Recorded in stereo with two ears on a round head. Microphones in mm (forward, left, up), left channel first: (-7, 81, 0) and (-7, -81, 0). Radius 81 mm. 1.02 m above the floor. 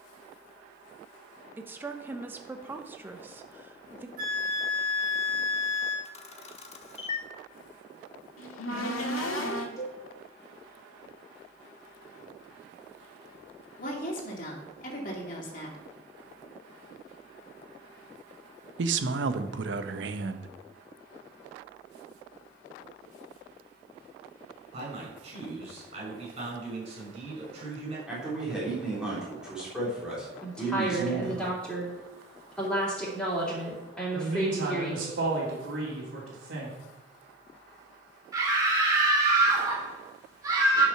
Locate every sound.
1.6 s a woman speaking: 10° right (ahead or behind), 0.9 m
4.2 s a flute: 55° right (ahead or behind), 4 m
6.0 s a camera shutter: 35° left (ahead or behind), 1.1 m
8.4 s a cupboard door: 80° left, 2.0 m
9.8 s a cowbell: 20° left (ahead or behind), 3.5 m
13.8 s a woman speaking: 45° left (ahead or behind), 2.5 m
18.8 s a man speaking: 70° right (ahead or behind), 0.9 m
24.7 s a man speaking: 35° right (ahead or behind), 6 m
28.1 s a man speaking: 5° right (ahead or behind), 3.5 m
30.4 s a woman speaking: 5° left (ahead or behind), 3 m
34.1 s a man speaking: 65° right (ahead or behind), 3 m
38.3 s a scream: 20° right (ahead or behind), 4 m